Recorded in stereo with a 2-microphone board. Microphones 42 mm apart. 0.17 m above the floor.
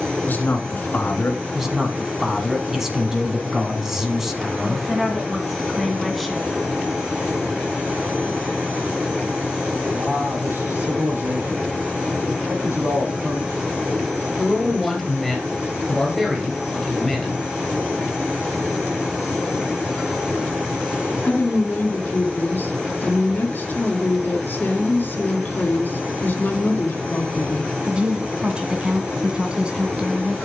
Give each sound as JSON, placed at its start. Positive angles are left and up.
{"t": 0.2, "sound": "a man speaking", "side_deg": 50, "distance_m": 1.9}
{"t": 1.5, "sound": "a man speaking", "side_deg": -10, "distance_m": 1.3}
{"t": 4.6, "sound": "a woman speaking", "side_deg": 0, "distance_m": 1.8}
{"t": 9.9, "sound": "a man speaking", "side_deg": -65, "distance_m": 4.5}
{"t": 14.4, "sound": "a man speaking", "side_deg": 5, "distance_m": 3.0}
{"t": 21.2, "sound": "a woman speaking", "side_deg": 45, "distance_m": 2.5}
{"t": 27.9, "sound": "a woman speaking", "side_deg": -25, "distance_m": 1.9}